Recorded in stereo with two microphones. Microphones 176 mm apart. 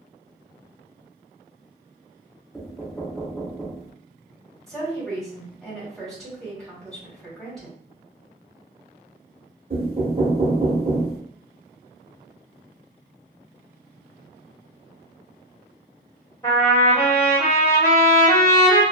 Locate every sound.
2.5 s knocking: centre (ahead or behind), 0.6 m
4.7 s a woman speaking: centre (ahead or behind), 1.7 m
9.7 s knocking: 35° right (ahead or behind), 1.1 m
16.4 s a trumpet: 20° left (ahead or behind), 1.2 m